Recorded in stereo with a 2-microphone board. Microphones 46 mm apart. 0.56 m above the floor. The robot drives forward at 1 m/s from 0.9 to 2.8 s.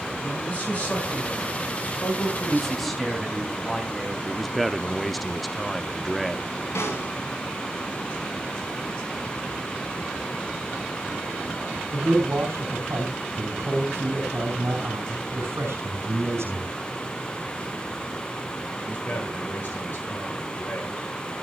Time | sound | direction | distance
0.2 | a man speaking | 30° left (ahead or behind) | 6.5 m
2.5 | a man speaking | 5° left (ahead or behind) | 3 m
4.3 | a man speaking | 5° left (ahead or behind) | 0.8 m
6.8 | a snare drum | 75° left (ahead or behind) | 3.5 m
11.9 | a man speaking | 70° right (ahead or behind) | 5 m
18.8 | a man speaking | 50° left (ahead or behind) | 8.5 m